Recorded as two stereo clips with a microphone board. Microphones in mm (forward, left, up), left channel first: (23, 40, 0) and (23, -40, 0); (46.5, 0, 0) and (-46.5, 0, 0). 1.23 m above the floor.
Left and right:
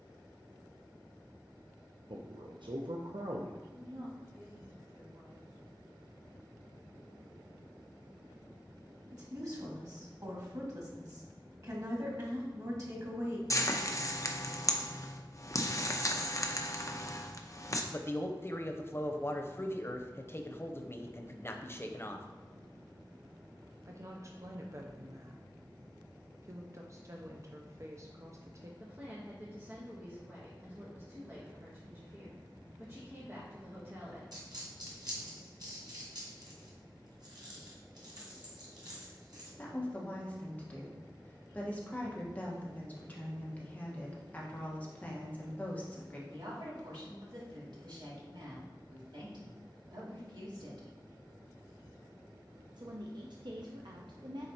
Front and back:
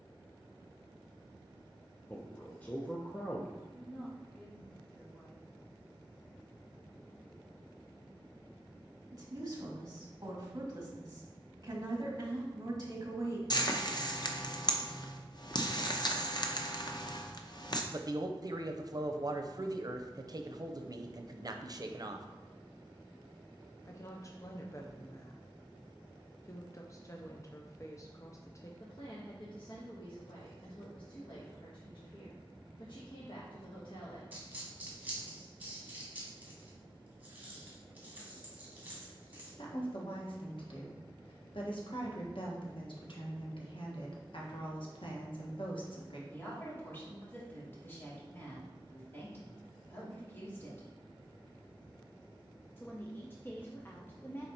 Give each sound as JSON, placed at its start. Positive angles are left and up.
{"t": 2.1, "sound": "a man speaking", "azimuth_deg": -75, "distance_m": 0.6}
{"t": 3.7, "sound": "a woman speaking", "azimuth_deg": -85, "distance_m": 2.5}
{"t": 9.1, "sound": "a woman speaking", "azimuth_deg": -130, "distance_m": 1.8}
{"t": 13.5, "sound": "frying", "azimuth_deg": 40, "distance_m": 0.7}
{"t": 17.9, "sound": "a man speaking", "azimuth_deg": 145, "distance_m": 0.6}
{"t": 23.9, "sound": "a woman speaking", "azimuth_deg": -50, "distance_m": 0.5}
{"t": 28.8, "sound": "a woman speaking", "azimuth_deg": -25, "distance_m": 1.2}
{"t": 34.3, "sound": "a dropped coin", "azimuth_deg": -115, "distance_m": 2.0}
{"t": 39.6, "sound": "a woman speaking", "azimuth_deg": 20, "distance_m": 1.3}
{"t": 46.3, "sound": "a woman speaking", "azimuth_deg": -70, "distance_m": 2.5}
{"t": 52.8, "sound": "a woman speaking", "azimuth_deg": -65, "distance_m": 0.5}